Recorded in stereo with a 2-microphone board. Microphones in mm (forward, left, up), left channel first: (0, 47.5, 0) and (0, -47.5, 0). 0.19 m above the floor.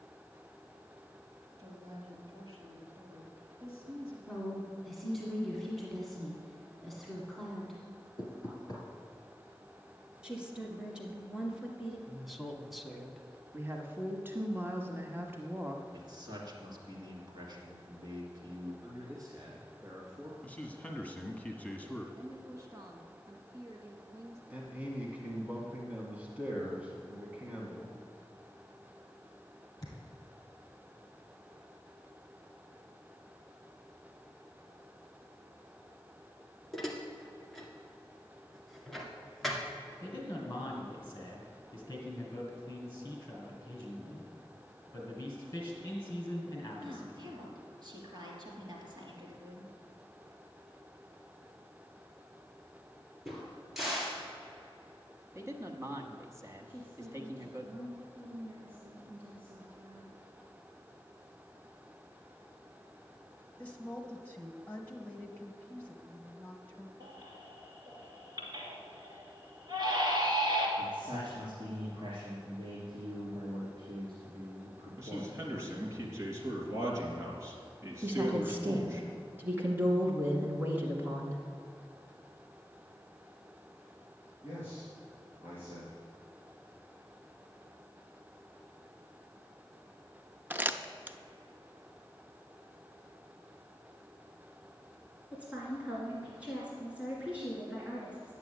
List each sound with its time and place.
1.6 s a woman speaking: 40° right (ahead or behind), 4 m
4.3 s a woman speaking: centre (ahead or behind), 1.8 m
8.2 s knocking: 40° left (ahead or behind), 2 m
10.2 s a woman speaking: 10° right (ahead or behind), 2 m
12.1 s a man speaking: centre (ahead or behind), 1.2 m
13.5 s a woman speaking: 20° right (ahead or behind), 1.1 m
15.9 s a man speaking: 45° right (ahead or behind), 2.5 m
18.8 s a man speaking: 35° right (ahead or behind), 2.5 m
20.4 s a man speaking: 15° left (ahead or behind), 1.3 m
22.1 s a woman speaking: 35° right (ahead or behind), 1.8 m
24.5 s a man speaking: 15° right (ahead or behind), 1.5 m
29.8 s a thud: 35° left (ahead or behind), 2.5 m
36.7 s dishes clattering: centre (ahead or behind), 1.8 m
40.0 s a man speaking: 25° left (ahead or behind), 2.5 m
46.8 s a woman speaking: 45° right (ahead or behind), 3 m
53.2 s a crack: centre (ahead or behind), 3 m
55.4 s a man speaking: 30° right (ahead or behind), 1.1 m
56.7 s a woman speaking: 20° right (ahead or behind), 2 m
63.6 s a woman speaking: 15° left (ahead or behind), 1.6 m
67.0 s a baby crying: 45° right (ahead or behind), 2.5 m
70.8 s a man speaking: 45° right (ahead or behind), 3 m
75.0 s a man speaking: 30° right (ahead or behind), 2.5 m
78.0 s a woman speaking: 20° right (ahead or behind), 2 m
84.4 s a man speaking: 25° right (ahead or behind), 3.5 m
90.5 s crumpling: 20° right (ahead or behind), 0.6 m
95.3 s a woman speaking: 15° right (ahead or behind), 2.5 m